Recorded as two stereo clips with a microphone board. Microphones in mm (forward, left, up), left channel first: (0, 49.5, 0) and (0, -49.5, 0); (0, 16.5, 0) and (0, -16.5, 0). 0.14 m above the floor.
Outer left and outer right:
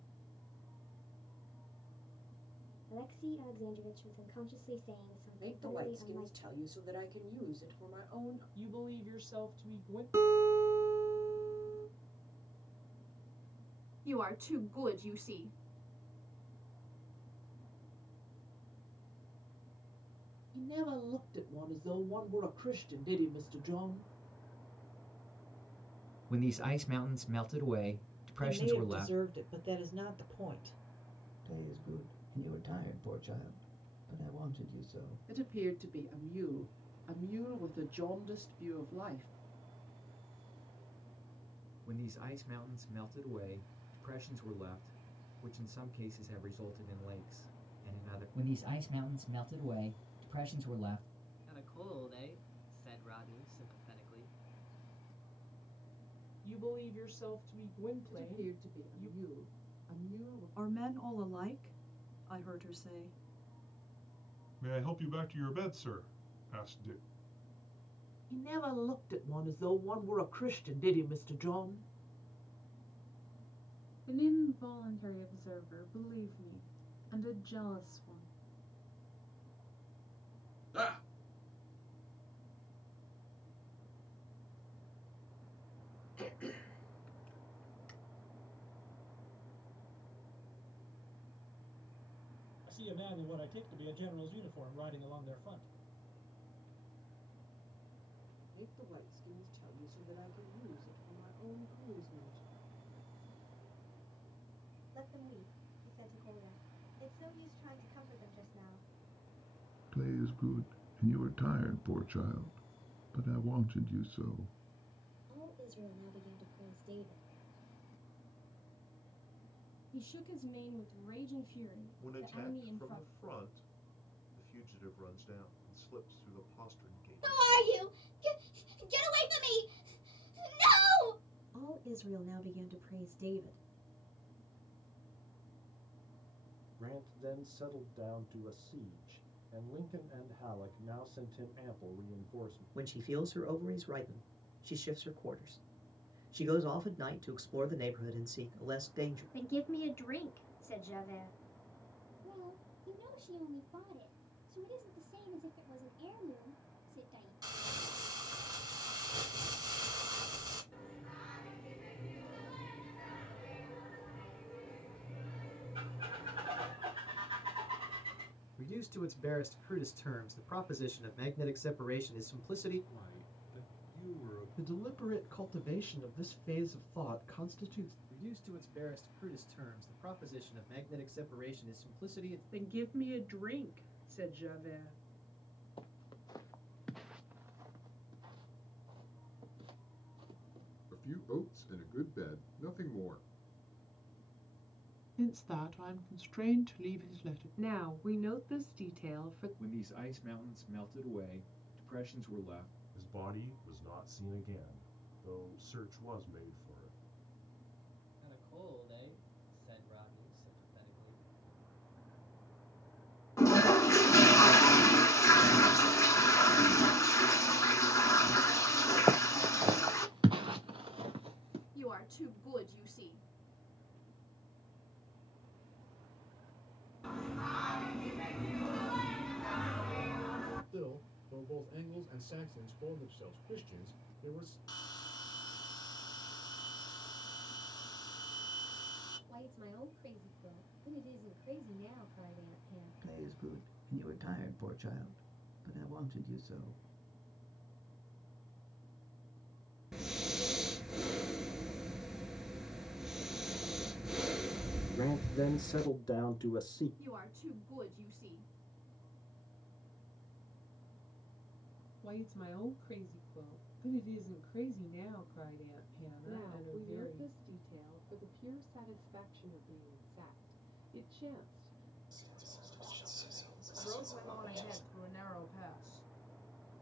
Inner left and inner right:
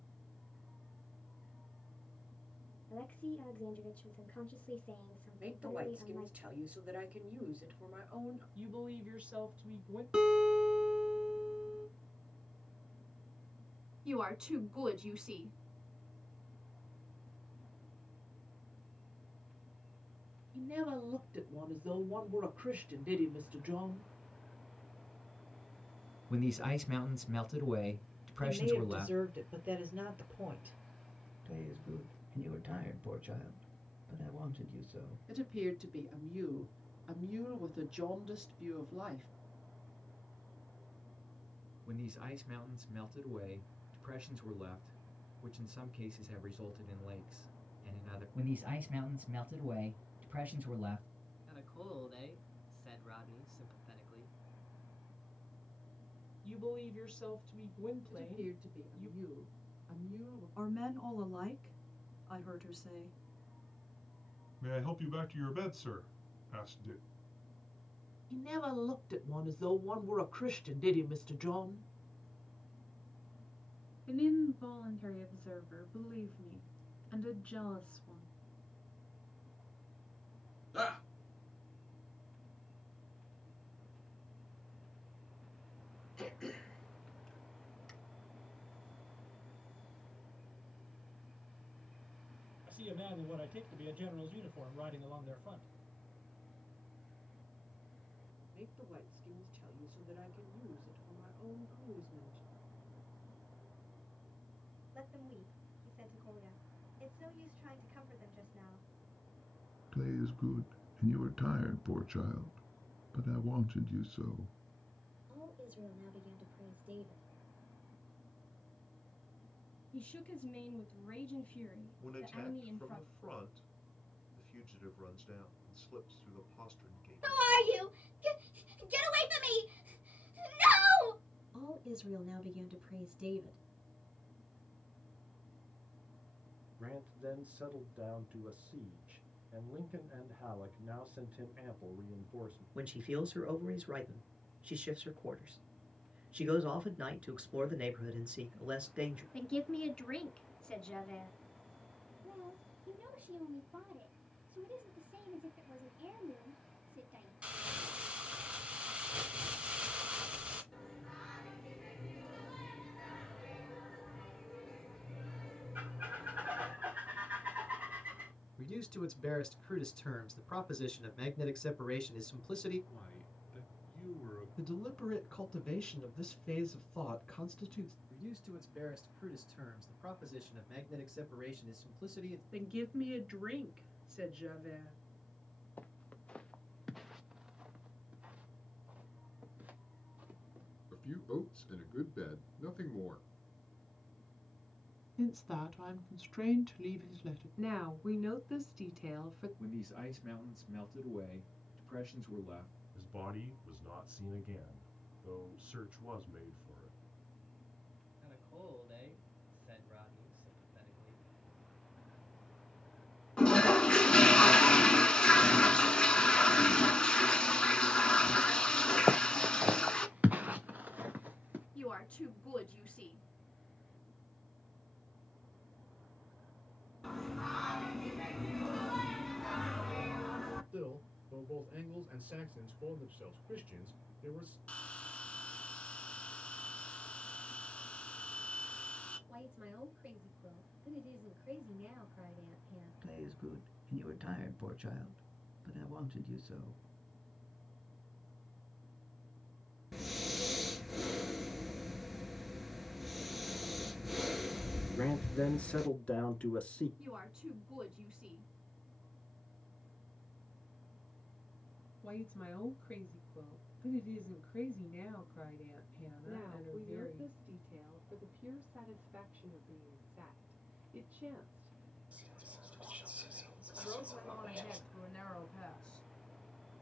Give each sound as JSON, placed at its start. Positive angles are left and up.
{"t": 2.9, "sound": "a woman speaking", "side_deg": 45, "distance_m": 1.5}
{"t": 5.4, "sound": "a woman speaking", "side_deg": -50, "distance_m": 3.0}
{"t": 8.6, "sound": "a woman speaking", "side_deg": -45, "distance_m": 2.5}
{"t": 10.1, "sound": "a guitar", "side_deg": -25, "distance_m": 1.0}
{"t": 14.1, "sound": "a woman speaking", "side_deg": -25, "distance_m": 1.1}
{"t": 20.5, "sound": "a woman speaking", "side_deg": -55, "distance_m": 2.5}
{"t": 26.3, "sound": "a man speaking", "side_deg": -5, "distance_m": 1.1}
{"t": 28.4, "sound": "a woman speaking", "side_deg": -65, "distance_m": 3.0}
{"t": 31.4, "sound": "a man speaking", "side_deg": -50, "distance_m": 3.5}
{"t": 35.3, "sound": "a woman speaking", "side_deg": -25, "distance_m": 1.9}
{"t": 41.9, "sound": "a man speaking", "side_deg": -30, "distance_m": 1.2}
{"t": 48.4, "sound": "a man speaking", "side_deg": -65, "distance_m": 3.0}
{"t": 51.5, "sound": "a man speaking", "side_deg": 10, "distance_m": 1.2}
{"t": 56.4, "sound": "a woman speaking", "side_deg": 30, "distance_m": 1.8}
{"t": 58.1, "sound": "a woman speaking", "side_deg": -40, "distance_m": 1.5}
{"t": 60.6, "sound": "a woman speaking", "side_deg": -5, "distance_m": 1.5}
{"t": 64.6, "sound": "a man speaking", "side_deg": 0, "distance_m": 1.1}
{"t": 68.3, "sound": "a woman speaking", "side_deg": 25, "distance_m": 1.2}
{"t": 74.1, "sound": "a woman speaking", "side_deg": 40, "distance_m": 1.9}
{"t": 80.7, "sound": "a shout", "side_deg": -10, "distance_m": 1.8}
{"t": 86.2, "sound": "throat clearing", "side_deg": 15, "distance_m": 1.8}
{"t": 92.7, "sound": "a man speaking", "side_deg": -50, "distance_m": 3.5}
{"t": 98.5, "sound": "a woman speaking", "side_deg": -50, "distance_m": 3.5}
{"t": 104.9, "sound": "a woman speaking", "side_deg": -45, "distance_m": 3.0}
{"t": 109.9, "sound": "a man speaking", "side_deg": -15, "distance_m": 1.2}
{"t": 115.3, "sound": "a woman speaking", "side_deg": -55, "distance_m": 3.0}
{"t": 119.9, "sound": "a woman speaking", "side_deg": 50, "distance_m": 2.0}
{"t": 122.0, "sound": "a man speaking", "side_deg": 30, "distance_m": 1.8}
{"t": 127.2, "sound": "a shout", "side_deg": -65, "distance_m": 3.0}
{"t": 131.5, "sound": "a woman speaking", "side_deg": -30, "distance_m": 1.4}
{"t": 136.8, "sound": "a man speaking", "side_deg": -50, "distance_m": 2.5}
{"t": 142.8, "sound": "a man speaking", "side_deg": -40, "distance_m": 1.8}
{"t": 149.3, "sound": "a woman speaking", "side_deg": 25, "distance_m": 1.3}
{"t": 152.2, "sound": "a woman speaking", "side_deg": -55, "distance_m": 2.5}
{"t": 157.4, "sound": "crumpling", "side_deg": -40, "distance_m": 2.0}
{"t": 160.7, "sound": "singing", "side_deg": 10, "distance_m": 1.7}
{"t": 165.8, "sound": "a squeak", "side_deg": -70, "distance_m": 2.0}
{"t": 168.6, "sound": "a man speaking", "side_deg": 25, "distance_m": 1.2}
{"t": 172.9, "sound": "a man speaking", "side_deg": 45, "distance_m": 1.7}
{"t": 174.6, "sound": "a man speaking", "side_deg": 20, "distance_m": 1.6}
{"t": 178.1, "sound": "a man speaking", "side_deg": -25, "distance_m": 2.0}
{"t": 182.5, "sound": "a woman speaking", "side_deg": -25, "distance_m": 2.0}
{"t": 185.8, "sound": "footsteps", "side_deg": 60, "distance_m": 1.0}
{"t": 190.9, "sound": "a man speaking", "side_deg": 30, "distance_m": 1.4}
{"t": 195.2, "sound": "a woman speaking", "side_deg": 0, "distance_m": 1.1}
{"t": 197.6, "sound": "a woman speaking", "side_deg": -15, "distance_m": 1.4}
{"t": 199.6, "sound": "a man speaking", "side_deg": 0, "distance_m": 1.9}
{"t": 202.9, "sound": "a man speaking", "side_deg": -40, "distance_m": 1.9}
{"t": 208.2, "sound": "a man speaking", "side_deg": -55, "distance_m": 3.0}
{"t": 213.4, "sound": "a toilet flushing", "side_deg": 30, "distance_m": 0.7}
{"t": 219.1, "sound": "footsteps", "side_deg": 5, "distance_m": 0.5}
{"t": 221.8, "sound": "a woman speaking", "side_deg": 40, "distance_m": 1.6}
{"t": 227.0, "sound": "singing", "side_deg": 5, "distance_m": 0.7}
{"t": 230.7, "sound": "a man speaking", "side_deg": -65, "distance_m": 3.0}
{"t": 234.7, "sound": "a bell", "side_deg": 45, "distance_m": 0.7}
{"t": 239.3, "sound": "a woman speaking", "side_deg": -50, "distance_m": 2.5}
{"t": 243.0, "sound": "a man speaking", "side_deg": -35, "distance_m": 1.5}
{"t": 249.9, "sound": "breathing", "side_deg": -5, "distance_m": 1.0}
{"t": 255.0, "sound": "a man speaking", "side_deg": 45, "distance_m": 1.6}
{"t": 257.0, "sound": "a woman speaking", "side_deg": -30, "distance_m": 1.2}
{"t": 262.0, "sound": "a woman speaking", "side_deg": 50, "distance_m": 1.5}
{"t": 266.2, "sound": "a woman speaking", "side_deg": -55, "distance_m": 2.5}
{"t": 272.1, "sound": "whispering", "side_deg": -45, "distance_m": 3.0}
{"t": 273.8, "sound": "a woman speaking", "side_deg": 35, "distance_m": 1.2}